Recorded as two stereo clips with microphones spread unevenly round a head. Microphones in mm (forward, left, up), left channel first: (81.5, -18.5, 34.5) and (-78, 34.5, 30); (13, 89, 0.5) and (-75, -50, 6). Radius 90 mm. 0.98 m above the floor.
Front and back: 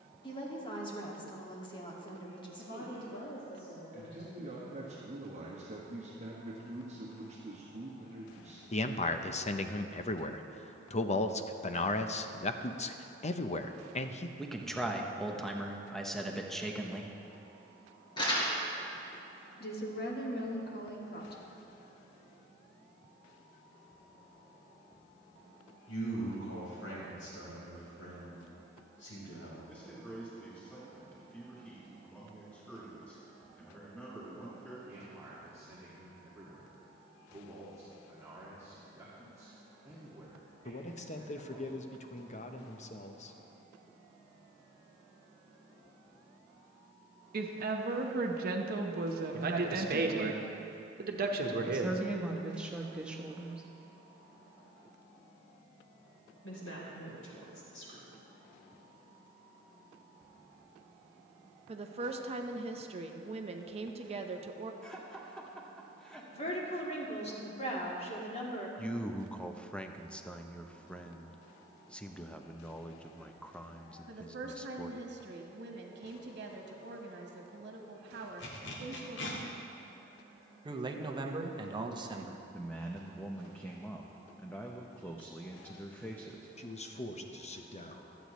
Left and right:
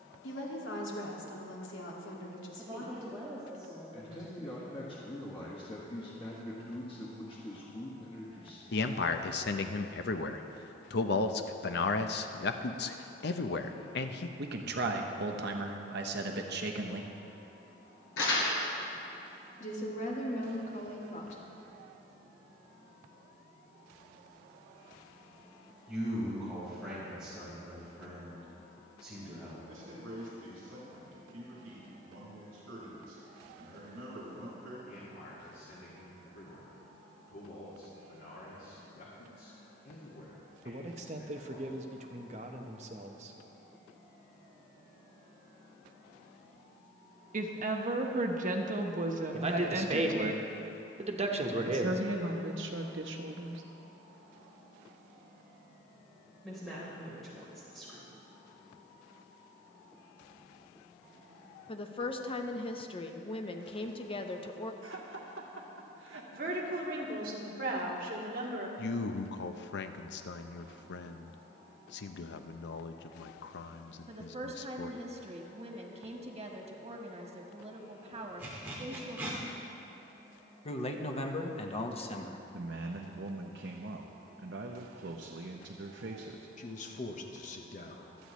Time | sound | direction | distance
0.2 | a woman speaking | 45° left | 2 m
2.6 | a woman speaking | 40° right | 1.7 m
3.9 | a man speaking | 115° left | 1.6 m
8.7 | a man speaking | 30° left | 0.7 m
14.4 | a man speaking | 105° right | 1.0 m
18.2 | crumpling | 45° left | 3 m
19.6 | a woman speaking | 5° left | 1.7 m
25.9 | a man speaking | 35° right | 4.5 m
29.7 | a man speaking | 100° right | 3.5 m
34.9 | a man speaking | 90° left | 1.9 m
40.6 | a man speaking | 70° right | 0.8 m
47.3 | a woman speaking | 165° right | 0.9 m
49.3 | a man speaking | 170° right | 1.1 m
51.7 | a woman speaking | 115° right | 1.2 m
56.4 | a woman speaking | 30° right | 3.5 m
61.7 | a woman speaking | 110° left | 1.0 m
64.8 | laughter | 105° right | 1.8 m
66.3 | a woman speaking | 75° right | 1.9 m
68.8 | a man speaking | 65° left | 0.7 m
74.1 | a woman speaking | 175° right | 1.3 m
78.4 | a zipper | 45° right | 1.5 m
80.7 | a man speaking | 105° left | 1.1 m
82.5 | a man speaking | 100° right | 0.7 m
86.6 | a man speaking | 25° left | 1.0 m